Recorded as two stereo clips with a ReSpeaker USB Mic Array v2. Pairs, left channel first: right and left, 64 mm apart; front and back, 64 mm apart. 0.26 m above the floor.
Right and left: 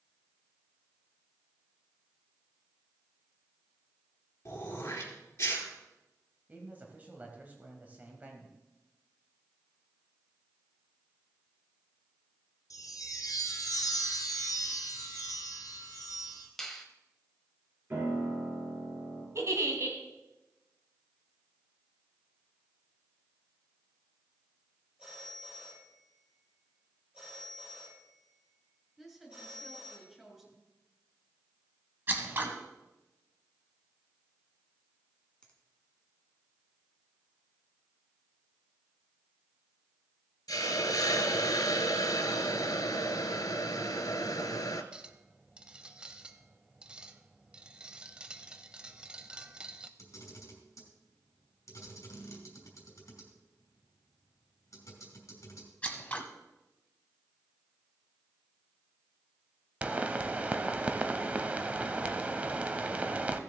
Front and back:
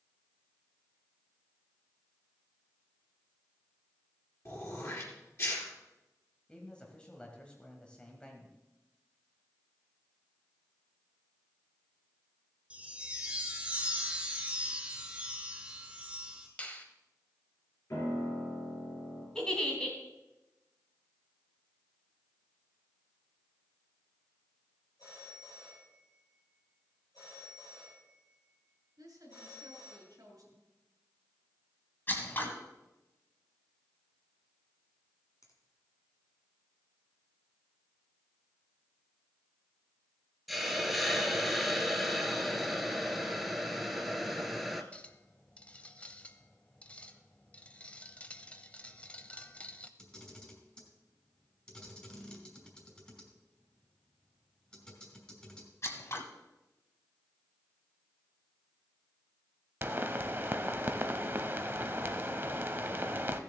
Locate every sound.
4.5 s throat clearing: 45° right, 3.5 m
6.5 s a man speaking: 60° left, 1.3 m
12.7 s a chime: 110° right, 1.5 m
16.6 s a finger snap: 15° right, 1.0 m
17.9 s a piano: 40° left, 4.5 m
19.4 s a giggle: 75° left, 1.7 m
25.0 s a phone ringing: 20° left, 5.5 m
29.0 s a woman speaking: 175° left, 3.5 m
32.1 s scissors: 45° left, 1.4 m
35.4 s a finger snap: 15° right, 1.9 m
40.5 s a hiss: 90° right, 0.8 m
44.9 s a clink: 40° left, 0.6 m
50.0 s a camera shutter: 70° right, 2.5 m
55.8 s scissors: 25° right, 1.0 m
59.8 s a pop: 145° left, 0.6 m